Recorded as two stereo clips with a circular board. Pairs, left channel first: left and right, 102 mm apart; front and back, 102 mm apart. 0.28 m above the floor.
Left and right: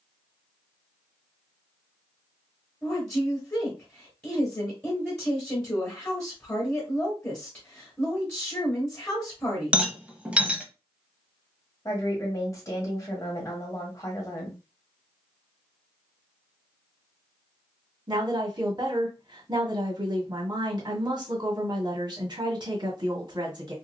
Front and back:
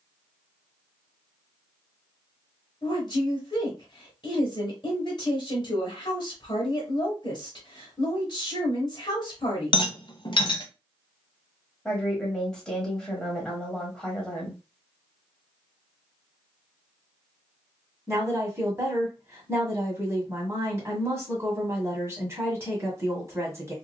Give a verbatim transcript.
What do you think? It is an invitation to a house party at Locust, Lloyd Sherman's house party. Marguerite remained standing for a moment on the lawn quite alone. Now that I feel better, now that I've relieved my mind, I must look over my letters and try to take up the old threads again.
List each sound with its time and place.
2.8 s a woman speaking: 15° left, 1.4 m
9.7 s a rattle: 15° right, 0.6 m
11.8 s a woman speaking: 75° left, 1.4 m
18.1 s a woman speaking: 125° right, 1.6 m